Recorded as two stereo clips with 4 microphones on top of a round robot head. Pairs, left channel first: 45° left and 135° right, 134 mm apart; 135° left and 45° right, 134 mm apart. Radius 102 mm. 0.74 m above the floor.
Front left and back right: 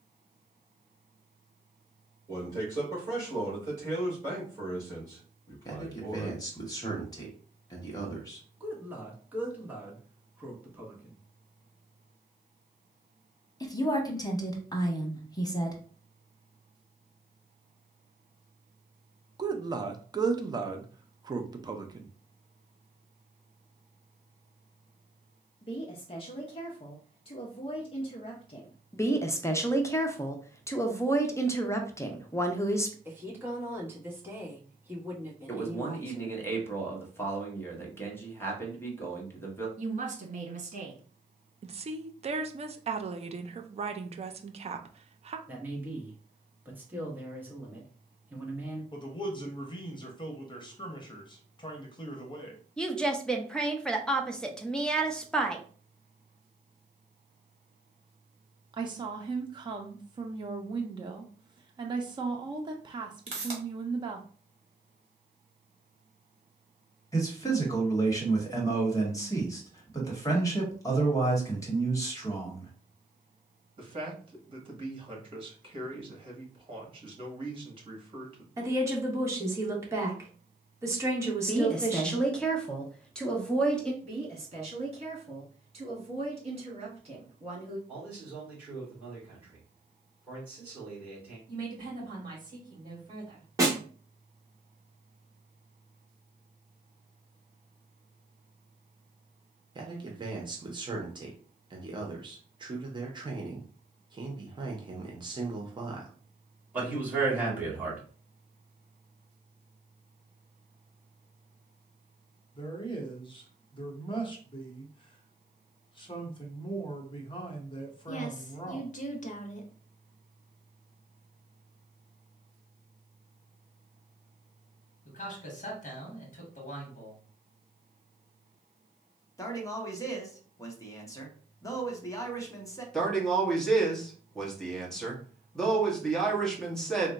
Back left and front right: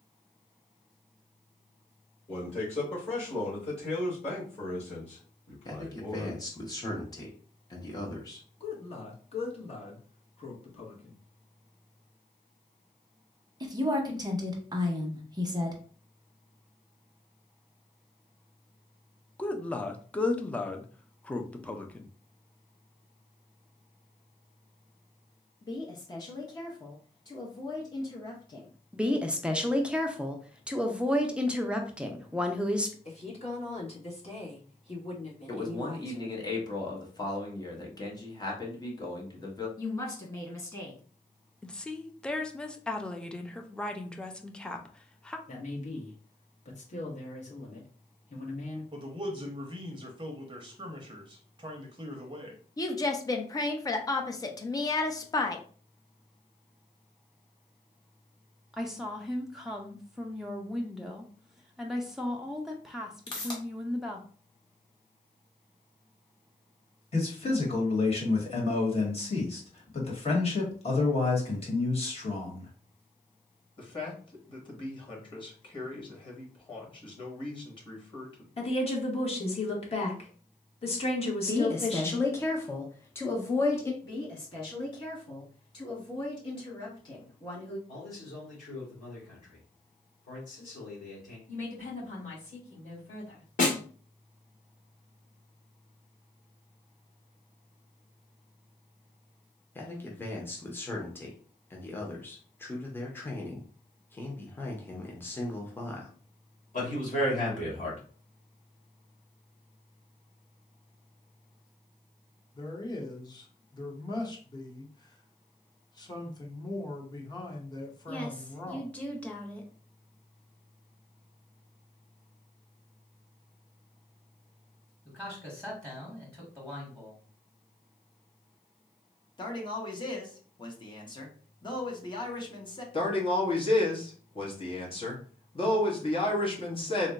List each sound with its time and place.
2.3 s a man speaking: 170° left, 1.6 m
5.7 s a man speaking: 90° left, 0.9 m
8.6 s a man speaking: 150° left, 1.2 m
13.6 s a woman speaking: straight ahead, 0.8 m
19.4 s a man speaking: 155° right, 0.6 m
25.6 s a woman speaking: 80° left, 0.6 m
28.9 s a woman speaking: 25° left, 0.6 m
33.0 s a woman speaking: 155° left, 1.5 m
35.5 s a man speaking: 105° left, 1.2 m
39.8 s a woman speaking: 160° right, 1.3 m
41.6 s a woman speaking: 145° right, 0.6 m
45.5 s a man speaking: 150° left, 1.2 m
48.9 s a man speaking: straight ahead, 0.6 m
52.8 s a woman speaking: 125° left, 0.6 m
58.7 s a woman speaking: 130° right, 0.5 m
63.3 s a pop: 170° right, 1.3 m
67.1 s a man speaking: 105° left, 1.4 m
73.8 s a man speaking: straight behind, 1.6 m
78.6 s a woman speaking: 160° left, 1.2 m
81.4 s a woman speaking: 115° left, 0.8 m
84.0 s a woman speaking: 175° right, 2 m
87.9 s a man speaking: 145° left, 1.8 m
91.5 s a woman speaking: 170° left, 2 m
93.6 s a snare drum: 160° left, 1.4 m
99.8 s a man speaking: 160° right, 0.8 m
106.7 s a man speaking: 145° left, 2 m
112.5 s a man speaking: 85° left, 1.0 m
118.1 s a woman speaking: 55° left, 0.8 m
125.0 s a man speaking: 50° left, 1.1 m
129.4 s a man speaking: 100° left, 1.0 m
132.9 s a man speaking: 130° left, 1.3 m